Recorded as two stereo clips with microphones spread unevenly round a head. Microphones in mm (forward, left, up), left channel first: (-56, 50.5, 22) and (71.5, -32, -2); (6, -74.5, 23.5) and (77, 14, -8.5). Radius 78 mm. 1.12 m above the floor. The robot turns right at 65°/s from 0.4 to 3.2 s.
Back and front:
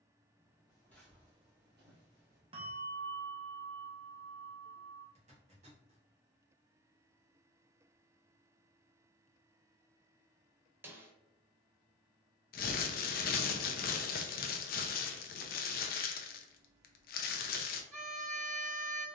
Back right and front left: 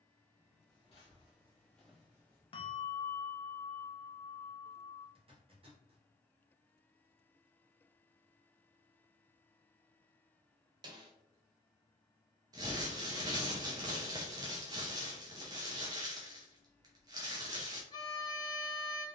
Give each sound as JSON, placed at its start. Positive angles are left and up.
{"t": 0.7, "sound": "footsteps", "azimuth_deg": -160, "distance_m": 1.9}
{"t": 2.5, "sound": "a bell", "azimuth_deg": -95, "distance_m": 0.9}
{"t": 5.2, "sound": "a zipper", "azimuth_deg": 15, "distance_m": 1.8}
{"t": 10.8, "sound": "a snare drum", "azimuth_deg": 50, "distance_m": 0.9}
{"t": 12.5, "sound": "crumpling", "azimuth_deg": 120, "distance_m": 0.6}
{"t": 17.9, "sound": "a violin", "azimuth_deg": -70, "distance_m": 1.6}